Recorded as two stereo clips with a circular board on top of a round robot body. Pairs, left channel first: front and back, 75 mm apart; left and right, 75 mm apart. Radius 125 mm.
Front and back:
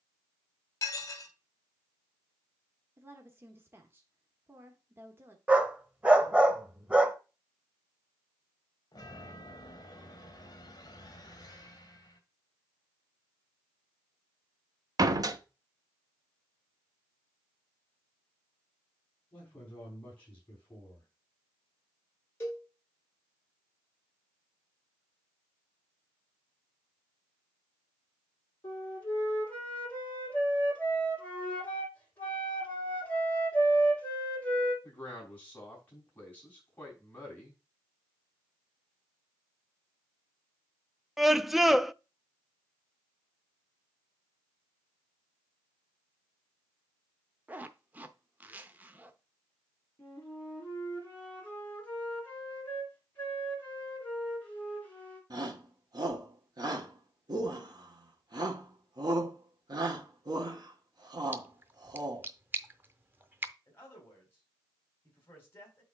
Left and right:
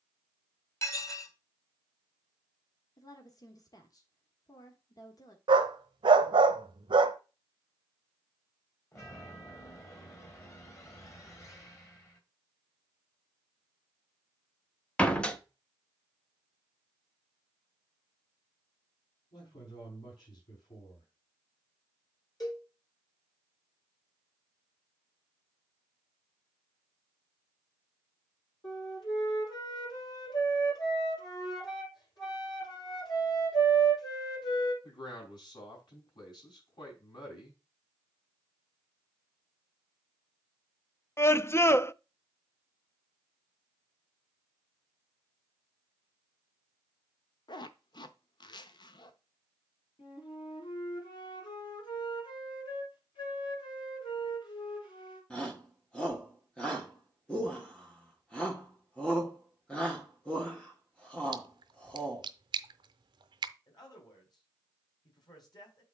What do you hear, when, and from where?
0.8 s dishes clattering: 45° left, 1.6 m
3.0 s a woman speaking: 120° left, 1.5 m
5.5 s a dog barking: 105° right, 0.8 m
8.9 s a chime: 40° left, 2 m
15.0 s a door slam: 160° left, 1.2 m
19.3 s a man speaking: 75° left, 5 m
22.4 s a cowbell: 60° left, 4.5 m
28.6 s a flute: 65° left, 6 m
34.8 s a man speaking: 70° left, 5 m
41.2 s a scream: 95° left, 0.7 m
47.5 s a zipper: 110° left, 0.9 m
50.0 s a flute: 70° left, 3 m
55.3 s a shout: 165° left, 2 m
61.3 s a splash: 115° right, 0.6 m
63.7 s a man speaking: 60° left, 4.5 m